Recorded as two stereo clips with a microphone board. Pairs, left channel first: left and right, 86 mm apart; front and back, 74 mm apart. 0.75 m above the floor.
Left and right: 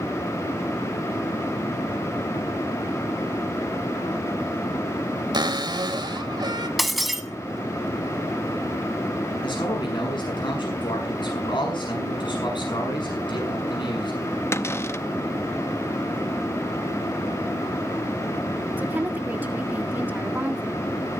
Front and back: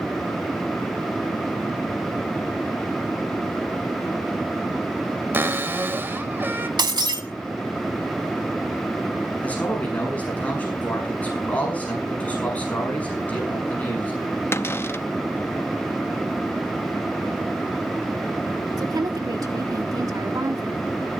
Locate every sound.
5.3 s a cupboard door: 120° right, 1.6 m
6.8 s breaking glass: straight behind, 1.5 m
9.4 s a man speaking: 70° left, 6.5 m
14.5 s a cupboard door: 45° left, 0.6 m
18.8 s a woman speaking: 155° right, 1.7 m